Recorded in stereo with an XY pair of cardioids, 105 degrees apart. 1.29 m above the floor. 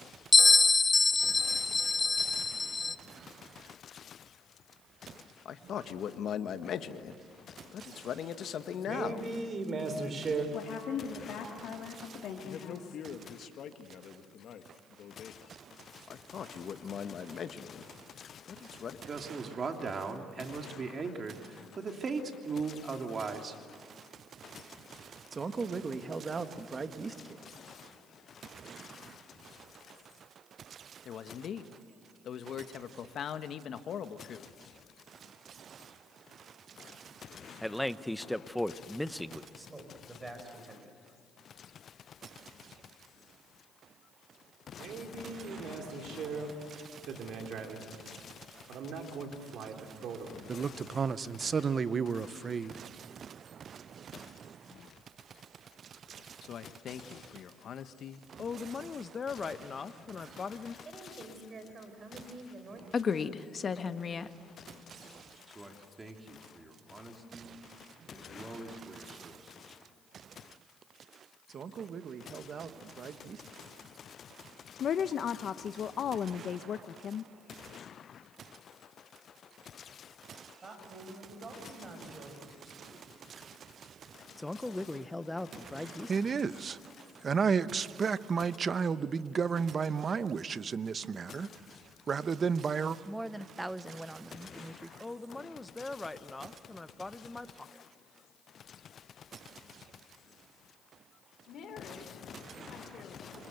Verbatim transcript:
I thought you wouldn't mind my mentioning it, but it's running into something now. Maybe, Master Sheriff. What happened in the back parlor of the banking house? I have no fear of his striking at her with the knife, though they... I thought you wouldn't mind my mentioning it, but it's running... The vessel was brought down and was to be anchored, but the fates ruled otherwise. So Uncle Wiggily held out for Bright Yeast Cake. There was indeed. Those words have a profound and even a horrible truth. At length he stepped forth, mincing with the smoke of the vast contentment. Maybe, Master Sheriff, said the man dryly, but I'm not going to fly the photo. They looked upon us, and suddenly we were afraid. So I thank you for your honesty. Oh, the money was there right enough, and I bought it in... Agreed, said Henriette. So I thank you for your honesty and always great service. So Uncle Wiggily held out for Bright Yeast Cake. Murders and autopsies were all in the day's work with him. So Uncle Wiggily held out for Bright Yeast Cake. It is. And I expect my child to be governed by my wishes in this matter, rather than by her... More than a thousand went on them. Oh, the money was there right enough, and I bought it in my pocket. Marriage?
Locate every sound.
0.3 s a bell: 20° left, 1.0 m
5.5 s a man speaking: 60° left, 1.6 m
8.9 s a man speaking: 40° right, 4 m
10.5 s a woman speaking: 65° left, 2.5 m
12.4 s a man speaking: 60° left, 1.9 m
16.1 s a man speaking: 50° left, 1.3 m
19.1 s a man speaking: 40° right, 3 m
25.3 s a man speaking: 35° right, 1.7 m
31.1 s a man speaking: 55° left, 1.4 m
37.6 s a man speaking: 5° left, 0.9 m
39.5 s a man speaking: 15° right, 5 m
44.8 s a man speaking: 65° right, 4.5 m
50.5 s a man speaking: 40° right, 0.9 m
56.4 s a man speaking: 55° left, 1.3 m
58.4 s a woman speaking: 40° left, 0.7 m
60.9 s a woman speaking: 40° right, 5 m
62.9 s a woman speaking: 40° left, 1.3 m
65.5 s a man speaking: 20° right, 3.5 m
71.5 s a man speaking: 55° right, 1.5 m
74.8 s a woman speaking: 55° left, 0.7 m
80.6 s a woman speaking: 35° right, 7 m
84.4 s a man speaking: 10° left, 1.0 m
86.1 s a man speaking: 40° right, 0.8 m
93.0 s a woman speaking: 10° right, 0.9 m
95.0 s a woman speaking: 15° left, 1.1 m
101.5 s a woman speaking: 60° left, 4 m